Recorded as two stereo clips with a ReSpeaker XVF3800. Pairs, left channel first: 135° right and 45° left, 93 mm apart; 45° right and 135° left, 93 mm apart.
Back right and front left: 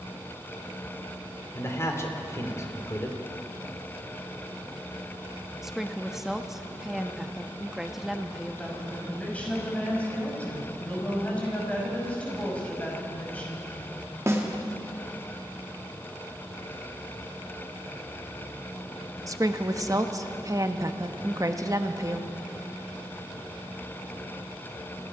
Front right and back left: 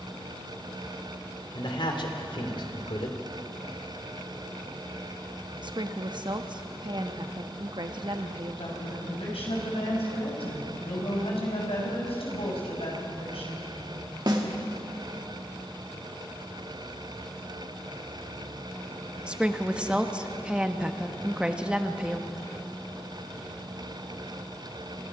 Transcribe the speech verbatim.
And the hatchet Phoenix concluded. Sprinkle with salt, cayenne pepper, and grated lemon peel. Sprinkle with salt, cayenne pepper, and grated lemon peel.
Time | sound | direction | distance
1.5 | a man speaking | 75° right | 2.5 m
5.6 | a woman speaking | 130° left | 0.9 m
8.6 | a woman speaking | 60° right | 5.5 m
14.3 | a snare drum | 100° left | 2.0 m
19.3 | a woman speaking | 60° left | 1.0 m